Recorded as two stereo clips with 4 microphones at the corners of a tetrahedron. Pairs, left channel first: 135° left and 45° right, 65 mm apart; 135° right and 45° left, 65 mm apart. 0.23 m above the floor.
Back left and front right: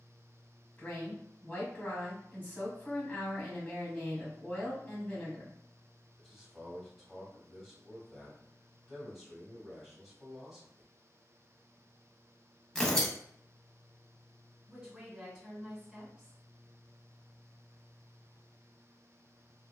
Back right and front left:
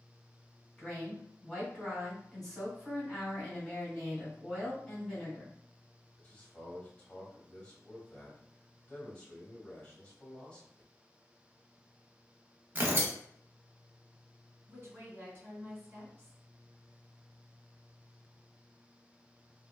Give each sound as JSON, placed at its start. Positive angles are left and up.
{"t": 0.8, "sound": "a woman speaking", "azimuth_deg": 155, "distance_m": 1.5}
{"t": 6.2, "sound": "a man speaking", "azimuth_deg": -125, "distance_m": 1.2}
{"t": 12.8, "sound": "tearing paper", "azimuth_deg": 60, "distance_m": 0.5}
{"t": 14.7, "sound": "a woman speaking", "azimuth_deg": 30, "distance_m": 1.8}